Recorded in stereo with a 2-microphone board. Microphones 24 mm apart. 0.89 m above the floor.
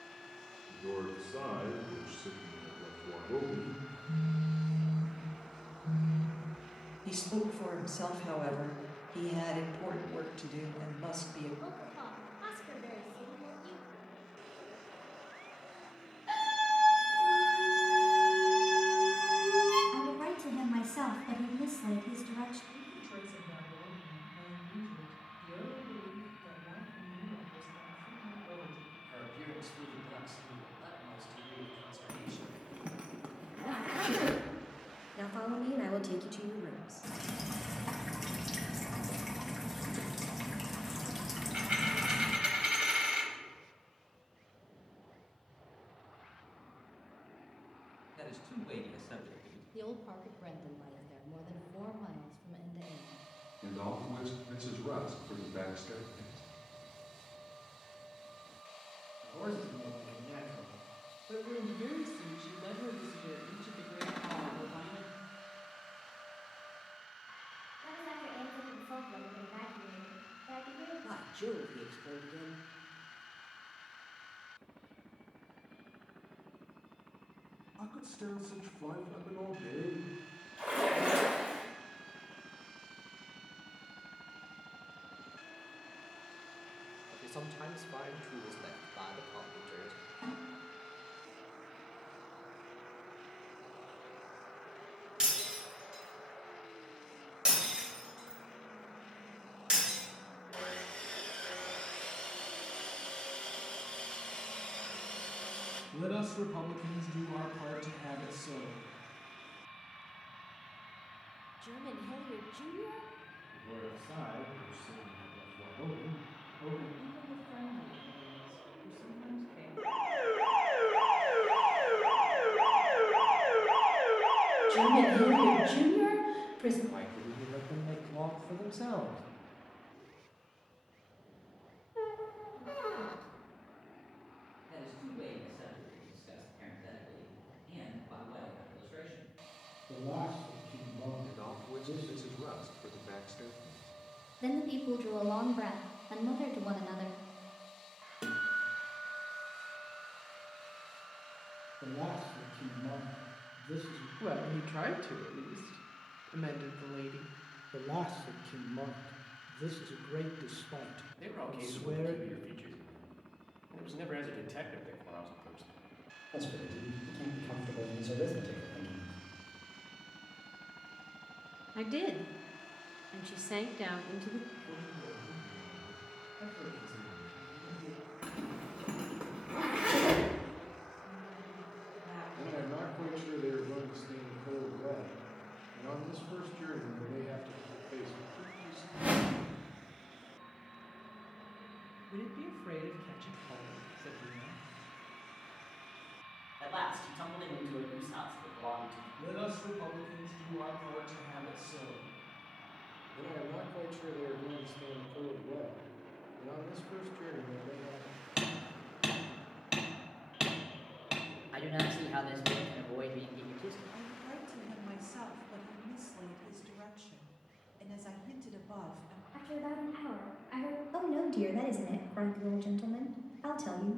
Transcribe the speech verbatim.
The door to the side, which sitting in the left wide open. He spoke for himself, however. He had important work to do and must be. Uncle Pop, Oscar very soon, won't you? I will write to him myself, but he mislaid his direction. Her appearance through the ducks seemed the utmost degree of consternation. Now follow me and I will take you to your rooms. That is too weighty a subject. The old park at Brenton lies there, more than four miles from end to end. And all of which Missus Rusk for the back staircase. The horses may be natural, but roomed very soon she led her visitor each of the great halls of London. That was after Anthony and Sullivan had been evacuated. Back in here. By Jove, he exploded again. I could stand such flight London all day. But we sometimes find tools left by the carpenters. Let us Republicans do our part to have it so. German Hilliard Junior? The door outside, which sitting in the left wide open, open even the friendly areas, who sometimes fail. German Hilliard Junior? Prison. Why couldn't you let them make walk for themselves? That is two ways to discuss parenthetically and by way of illustration. The last and off which Missus Rusk for the back staircase. Then the people drew a long breath and muttered to one another. The last of King Monk. This is well, he tried to at least, amended the lady. The last of King Monk. This is a great despite. They were all capable of keeping your features. And it was never as a detective that Quarles approached them. That's what it is. You can't be comfortable in his arithmetic thinking. I did. And she sank down into the... And I'm not quite sure they were going to stay in the cold bed. And on this first journey, they may have to face pretty steep. Would it be afraid of catching cold? Said Rena. At last, he tumbled into a loose house that belonged to... Let us Republicans do our part to have it so. And I'm not quite sure they were going to stay in the cold well. And on this first journey, they may have... I do not see how this man can avoid being egotistic. I would write to him myself, but he mislaid his direction. And as I hinted above... After about an hour, I heard... Oh no, dear, that isn't it, cried the old gentleman. I'll tell you.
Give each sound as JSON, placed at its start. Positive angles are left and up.
{"t": 0.7, "sound": "a man speaking", "side_deg": -40, "distance_m": 0.9}
{"t": 3.9, "sound": "a phone buzzing", "side_deg": -60, "distance_m": 2.5}
{"t": 7.0, "sound": "a woman speaking", "side_deg": 30, "distance_m": 1.0}
{"t": 11.6, "sound": "a woman speaking", "side_deg": 10, "distance_m": 1.4}
{"t": 16.3, "sound": "a scream", "side_deg": -50, "distance_m": 3.0}
{"t": 19.9, "sound": "a woman speaking", "side_deg": 40, "distance_m": 1.1}
{"t": 22.7, "sound": "a woman speaking", "side_deg": -65, "distance_m": 1.8}
{"t": 29.0, "sound": "a man speaking", "side_deg": -15, "distance_m": 2.0}
{"t": 32.1, "sound": "a zipper", "side_deg": -50, "distance_m": 0.6}
{"t": 35.2, "sound": "a woman speaking", "side_deg": 15, "distance_m": 0.6}
{"t": 37.0, "sound": "dripping", "side_deg": -10, "distance_m": 0.7}
{"t": 41.4, "sound": "a dropped coin", "side_deg": -55, "distance_m": 1.1}
{"t": 48.2, "sound": "a man speaking", "side_deg": 25, "distance_m": 1.0}
{"t": 49.7, "sound": "a woman speaking", "side_deg": -5, "distance_m": 0.7}
{"t": 53.6, "sound": "a man speaking", "side_deg": -45, "distance_m": 1.2}
{"t": 59.2, "sound": "a man speaking", "side_deg": -45, "distance_m": 1.5}
{"t": 61.8, "sound": "a woman speaking", "side_deg": -25, "distance_m": 1.5}
{"t": 64.0, "sound": "a cupboard door", "side_deg": 0, "distance_m": 0.7}
{"t": 67.8, "sound": "a woman speaking", "side_deg": -75, "distance_m": 2.5}
{"t": 71.0, "sound": "a man speaking", "side_deg": -15, "distance_m": 1.1}
{"t": 77.8, "sound": "a man speaking", "side_deg": -40, "distance_m": 1.1}
{"t": 80.6, "sound": "a splash", "side_deg": -65, "distance_m": 2.5}
{"t": 87.1, "sound": "a man speaking", "side_deg": -5, "distance_m": 0.6}
{"t": 90.2, "sound": "a snare drum", "side_deg": -45, "distance_m": 3.0}
{"t": 95.2, "sound": "breaking glass", "side_deg": -45, "distance_m": 3.0}
{"t": 100.5, "sound": "sawing", "side_deg": 55, "distance_m": 0.8}
{"t": 105.9, "sound": "a man speaking", "side_deg": -25, "distance_m": 0.9}
{"t": 111.6, "sound": "a woman speaking", "side_deg": -5, "distance_m": 0.6}
{"t": 113.5, "sound": "a man speaking", "side_deg": -60, "distance_m": 1.2}
{"t": 117.0, "sound": "a woman speaking", "side_deg": -50, "distance_m": 1.1}
{"t": 119.8, "sound": "an alarm", "side_deg": 30, "distance_m": 0.8}
{"t": 124.7, "sound": "a woman speaking", "side_deg": -10, "distance_m": 2.0}
{"t": 126.9, "sound": "a man speaking", "side_deg": 35, "distance_m": 0.5}
{"t": 131.9, "sound": "a squeak", "side_deg": 70, "distance_m": 0.6}
{"t": 134.7, "sound": "a man speaking", "side_deg": -70, "distance_m": 2.5}
{"t": 139.9, "sound": "a man speaking", "side_deg": -70, "distance_m": 2.5}
{"t": 141.2, "sound": "a man speaking", "side_deg": 45, "distance_m": 0.7}
{"t": 144.4, "sound": "a woman speaking", "side_deg": 0, "distance_m": 0.8}
{"t": 148.2, "sound": "a guitar", "side_deg": -20, "distance_m": 0.6}
{"t": 151.8, "sound": "a man speaking", "side_deg": -45, "distance_m": 1.1}
{"t": 154.2, "sound": "a woman speaking", "side_deg": -70, "distance_m": 0.7}
{"t": 157.7, "sound": "a man speaking", "side_deg": -15, "distance_m": 0.6}
{"t": 161.2, "sound": "a man speaking", "side_deg": 0, "distance_m": 1.2}
{"t": 166.3, "sound": "a man speaking", "side_deg": -15, "distance_m": 2.5}
{"t": 171.8, "sound": "a woman speaking", "side_deg": -40, "distance_m": 0.5}
{"t": 174.5, "sound": "a man speaking", "side_deg": -45, "distance_m": 1.5}
{"t": 178.2, "sound": "a zipper", "side_deg": -55, "distance_m": 1.3}
{"t": 181.1, "sound": "a woman speaking", "side_deg": -75, "distance_m": 3.0}
{"t": 182.3, "sound": "a man speaking", "side_deg": -40, "distance_m": 2.0}
{"t": 188.9, "sound": "a whoosh", "side_deg": -70, "distance_m": 0.7}
{"t": 192.1, "sound": "a man speaking", "side_deg": -25, "distance_m": 0.7}
{"t": 196.6, "sound": "a man speaking", "side_deg": -75, "distance_m": 2.5}
{"t": 199.2, "sound": "a man speaking", "side_deg": -70, "distance_m": 2.0}
{"t": 203.2, "sound": "a man speaking", "side_deg": 25, "distance_m": 1.0}
{"t": 208.4, "sound": "hammering", "side_deg": -30, "distance_m": 1.1}
{"t": 211.5, "sound": "a man speaking", "side_deg": -50, "distance_m": 0.8}
{"t": 213.9, "sound": "a woman speaking", "side_deg": -30, "distance_m": 0.7}
{"t": 219.3, "sound": "a woman speaking", "side_deg": -25, "distance_m": 1.0}
{"t": 220.9, "sound": "a woman speaking", "side_deg": 25, "distance_m": 1.0}